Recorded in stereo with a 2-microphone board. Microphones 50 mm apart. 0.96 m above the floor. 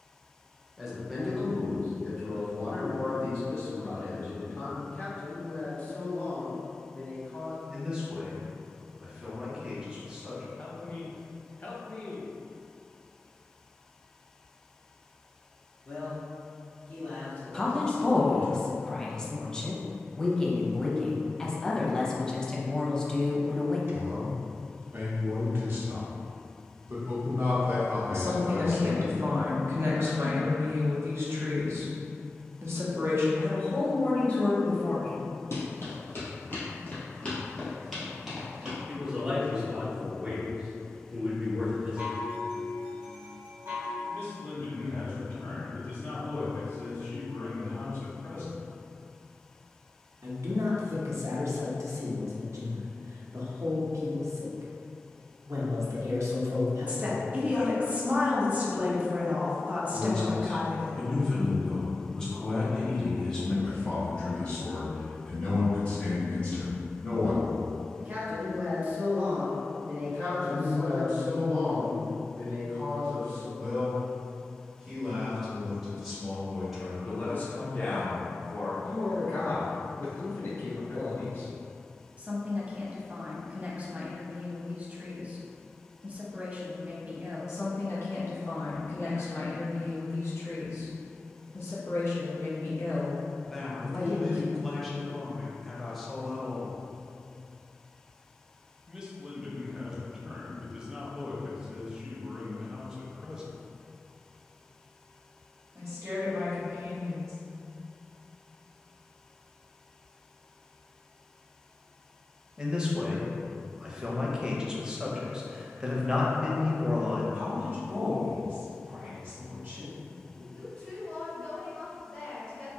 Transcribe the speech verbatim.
As the Bendigo moved, it drove one or more of these piston rod ends to the front of the captain who had so long been a cause. In this way, I fill my cages with such. Help me! Help me! Well, College boys, cried his lordship, winking and blinking, as other less majestic mortals do when awake. And you want to stop, but open up their eyes. Something I can't define connects my inner being with these trees. In separation, I have a whole morning's work before me. It was a likely spot for waves. It would be worth this. Miss Linden has returned, but does not look as if she were in the house at present. I do not think a sadder sight to see was Virginia. The whole people sick. When was the air so full of pest? That idiotic smile Mister Blanford off thought stitched my cotton. The Newfoundland dog was quietly eating his memory fall during the storm, and no one could stand against him. No one. The captain who had so long been a captain who had so long been a cause of so well. He laughed and looked at the small boy turn. But let us come down, for you are a god with infinite capabilities. Something I can't define connects my inner being with these trees. In separation from me ill. Something I can't define connects my inner being with these trees. In separation from me ill. Now, the living flashing moment, and I saw it all. Miss Linden has returned, but does not look as if she were in the house at present. I stared at my companions. In this way, I fill my cages with subjects that have not been demoralized. College boys, cried his lordship. You two are going off there to get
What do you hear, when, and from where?
0.8 s a man speaking: 10° right (ahead or behind), 0.8 m; by 4.8 s 50° left (ahead or behind), 1.9 m
4.8 s a man speaking: 35° left (ahead or behind), 0.8 m
7.7 s a man speaking: 20° right (ahead or behind), 1.0 m
10.6 s a man speaking: 30° left (ahead or behind), 0.6 m
15.8 s a man speaking: 40° left (ahead or behind), 2.0 m
17.5 s a woman speaking: 15° left (ahead or behind), 0.6 m
23.9 s a man speaking: 50° right (ahead or behind), 0.7 m
28.1 s a woman speaking: 55° right (ahead or behind), 0.7 m
33.4 s a woman speaking: 30° left (ahead or behind), 0.6 m
35.5 s running footsteps: 60° left (ahead or behind), 1.8 m; by 38.8 s 20° right (ahead or behind), 1.8 m
38.9 s a man speaking: 15° right (ahead or behind), 1.3 m
42.0 s a chime: 55° right (ahead or behind), 1.0 m
44.1 s a man speaking: 50° left (ahead or behind), 1.8 m
50.2 s a man speaking: 80° right, 0.8 m
56.9 s a woman speaking: 30° right (ahead or behind), 0.7 m
59.9 s a man speaking: 15° left (ahead or behind), 1.1 m
63.6 s a man speaking: 25° left (ahead or behind), 2.0 m
68.0 s a man speaking: 35° right (ahead or behind), 1.0 m
70.0 s a man speaking: 20° left (ahead or behind), 1.9 m
73.6 s a man speaking: 5° right (ahead or behind), 1.6 m
77.0 s a man speaking: 35° left (ahead or behind), 0.6 m
78.8 s a man speaking: 55° left (ahead or behind), 1.0 m
82.2 s a woman speaking: 30° right (ahead or behind), 0.7 m
87.5 s a woman speaking: 65° left (ahead or behind), 1.3 m
93.5 s a man speaking: centre (ahead or behind), 0.7 m
98.9 s a man speaking: 15° right (ahead or behind), 0.6 m
105.8 s a woman speaking: 65° right (ahead or behind), 1.1 m
112.6 s a man speaking: 15° right (ahead or behind), 0.6 m
117.3 s a woman speaking: 40° right (ahead or behind), 1.0 m
120.5 s a woman speaking: 25° left (ahead or behind), 1.9 m